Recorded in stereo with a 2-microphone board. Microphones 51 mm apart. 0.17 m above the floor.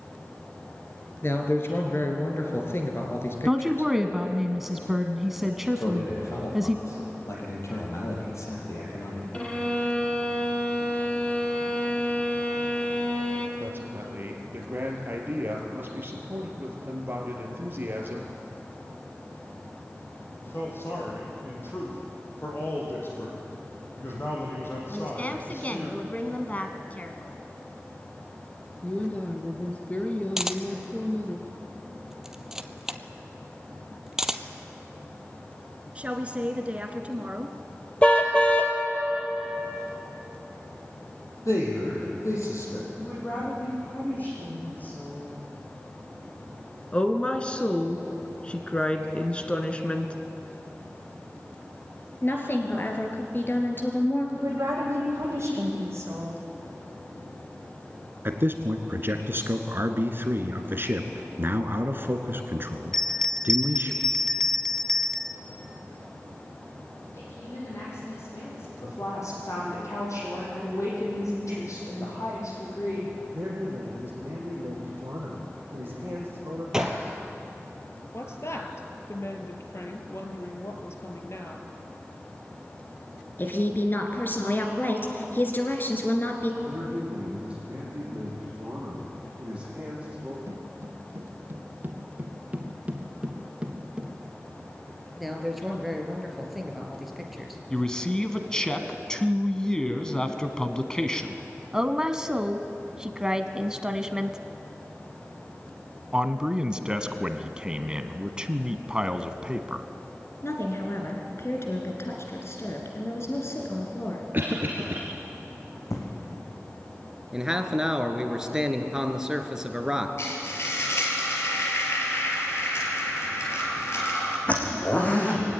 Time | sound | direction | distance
1.2 | a man speaking | 45° left (ahead or behind) | 3 m
3.5 | a woman speaking | 5° right (ahead or behind) | 1.1 m
5.8 | a man speaking | 65° left (ahead or behind) | 6 m
9.3 | a violin | 20° left (ahead or behind) | 2.5 m
13.6 | a man speaking | 35° right (ahead or behind) | 4 m
20.4 | a man speaking | 45° left (ahead or behind) | 5.5 m
24.9 | a woman speaking | 30° left (ahead or behind) | 1.6 m
28.8 | a woman speaking | 25° left (ahead or behind) | 2.5 m
30.4 | a camera shutter | 10° right (ahead or behind) | 0.8 m
36.0 | a woman speaking | 25° right (ahead or behind) | 2 m
38.0 | a car horn | 20° left (ahead or behind) | 2.5 m
41.5 | a man speaking | 65° left (ahead or behind) | 5.5 m
43.0 | a woman speaking | 35° left (ahead or behind) | 8.5 m
46.9 | a woman speaking | 20° left (ahead or behind) | 1.9 m
52.2 | a woman speaking | 40° left (ahead or behind) | 3 m
54.4 | a woman speaking | 50° right (ahead or behind) | 7 m
58.2 | a man speaking | 40° right (ahead or behind) | 1.9 m
62.9 | a bell | 10° left (ahead or behind) | 0.5 m
67.1 | a woman speaking | 55° left (ahead or behind) | 9 m
68.8 | a woman speaking | 70° left (ahead or behind) | 7.5 m
73.3 | a man speaking | 35° right (ahead or behind) | 8 m
76.7 | a gunshot | 10° right (ahead or behind) | 2 m
78.1 | a woman speaking | 55° left (ahead or behind) | 3 m
83.4 | a woman speaking | 40° left (ahead or behind) | 2.5 m
86.6 | a man speaking | 20° right (ahead or behind) | 8.5 m
90.5 | footsteps | 60° right (ahead or behind) | 2 m
95.2 | a man speaking | centre (ahead or behind) | 3 m
97.7 | a man speaking | 15° left (ahead or behind) | 1.2 m
101.7 | a woman speaking | 15° right (ahead or behind) | 1.0 m
106.1 | a man speaking | 15° right (ahead or behind) | 1.0 m
110.4 | a woman speaking | 55° left (ahead or behind) | 3 m
114.3 | a cough | 35° right (ahead or behind) | 2 m
115.9 | an explosion | 80° left | 3.5 m
117.3 | a man speaking | 15° right (ahead or behind) | 1.9 m
120.2 | frying | 50° left (ahead or behind) | 4 m
124.5 | a zipper | 30° left (ahead or behind) | 3.5 m